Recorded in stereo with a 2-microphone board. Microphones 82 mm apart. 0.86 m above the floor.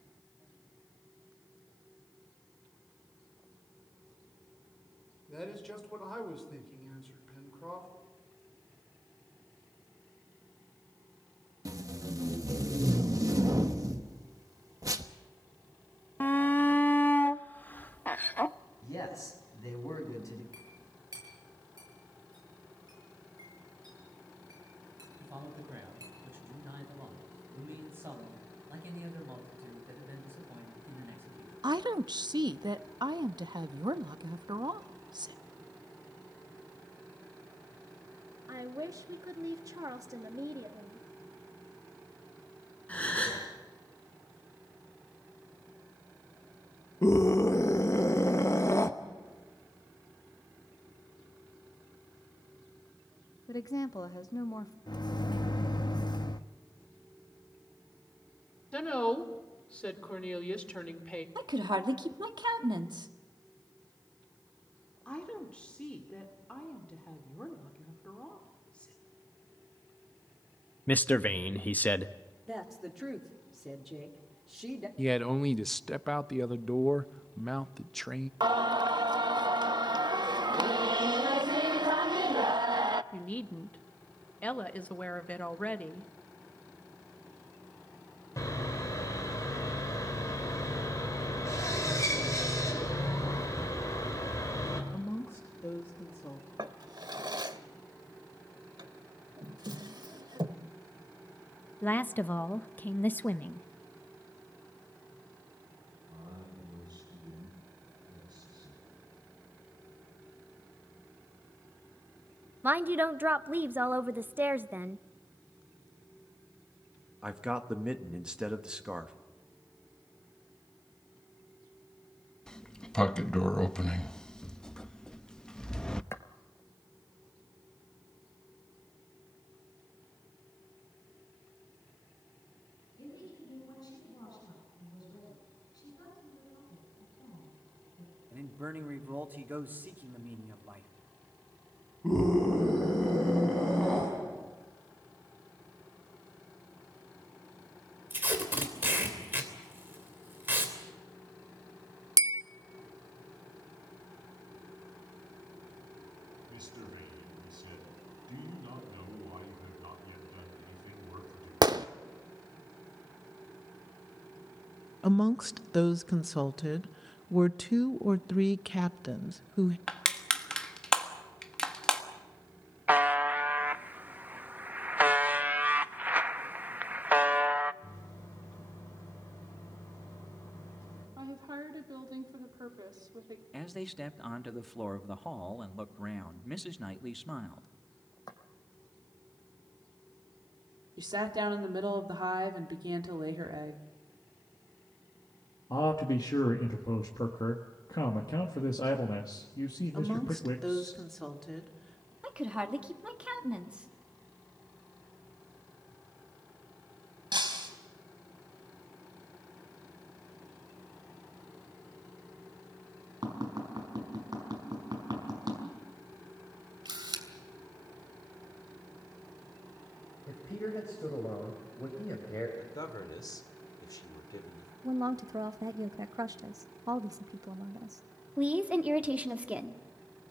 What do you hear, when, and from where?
5.3 s a man speaking: centre (ahead or behind), 4 m
11.7 s tape being pulled: 50° right (ahead or behind), 1.3 m
16.2 s a shout: 25° left (ahead or behind), 0.7 m
18.8 s a man speaking: 45° left (ahead or behind), 6 m
20.5 s a clink: 50° right (ahead or behind), 9.5 m
25.2 s a man speaking: 30° right (ahead or behind), 5 m
31.6 s a woman speaking: 70° right (ahead or behind), 0.7 m
38.5 s a woman speaking: 50° right (ahead or behind), 1.8 m
42.9 s a gasp: 20° left (ahead or behind), 5 m
47.0 s a scream: 40° left (ahead or behind), 1.0 m
53.5 s a woman speaking: 50° left (ahead or behind), 0.9 m
54.9 s a microwave: 70° left (ahead or behind), 0.9 m
58.7 s a woman speaking: 15° left (ahead or behind), 2.5 m
61.4 s a woman speaking: 70° right (ahead or behind), 1.6 m
65.0 s a woman speaking: 15° left (ahead or behind), 2 m
70.9 s a man speaking: 20° left (ahead or behind), 0.8 m
72.5 s a woman speaking: centre (ahead or behind), 2 m
75.0 s a man speaking: 5° left (ahead or behind), 0.6 m
78.4 s singing: 70° right (ahead or behind), 0.6 m
83.1 s a woman speaking: 20° left (ahead or behind), 1.1 m
88.4 s sawing: 45° left (ahead or behind), 3 m
94.9 s a woman speaking: 30° left (ahead or behind), 1.6 m
96.6 s a drawer: 70° right (ahead or behind), 1.1 m
101.8 s a woman speaking: 25° left (ahead or behind), 0.7 m
106.1 s a man speaking: 65° right (ahead or behind), 6.5 m
112.6 s a woman speaking: 25° right (ahead or behind), 0.6 m
117.2 s a man speaking: 10° right (ahead or behind), 1.5 m
122.5 s a sliding door: 10° left (ahead or behind), 0.5 m
126.1 s footsteps: 35° left (ahead or behind), 1.0 m
133.0 s a woman speaking: 60° left (ahead or behind), 9.5 m
138.3 s a man speaking: 25° right (ahead or behind), 2 m
142.0 s a scream: 5° left (ahead or behind), 6.5 m
148.1 s tape being pulled: 25° right (ahead or behind), 3 m
152.2 s a bell: 55° right (ahead or behind), 0.7 m
156.5 s a man speaking: 75° right (ahead or behind), 6.5 m
161.6 s a gunshot: 65° right (ahead or behind), 0.7 m
165.0 s a woman speaking: centre (ahead or behind), 0.5 m
169.9 s crushing: 10° left (ahead or behind), 1.5 m
172.9 s a buzzer: 20° right (ahead or behind), 0.6 m
177.8 s a microwave: 35° left (ahead or behind), 6 m
181.2 s a woman speaking: 60° right (ahead or behind), 2.5 m
183.5 s a man speaking: centre (ahead or behind), 1.2 m
188.3 s footsteps: 60° left (ahead or behind), 1.6 m
191.0 s a woman speaking: 65° right (ahead or behind), 1.9 m
195.7 s a man speaking: 60° left (ahead or behind), 1.5 m
199.9 s a woman speaking: 5° left (ahead or behind), 2 m
202.2 s a woman speaking: 15° right (ahead or behind), 1.9 m
207.3 s breaking glass: 80° right, 4 m
213.2 s tapping: 55° right (ahead or behind), 5 m
216.8 s a camera shutter: 75° right (ahead or behind), 3 m
220.3 s a man speaking: 35° left (ahead or behind), 3.5 m
222.6 s a man speaking: 55° left (ahead or behind), 2.5 m
224.8 s a woman speaking: 50° right (ahead or behind), 0.9 m
228.4 s a woman speaking: 20° right (ahead or behind), 1.8 m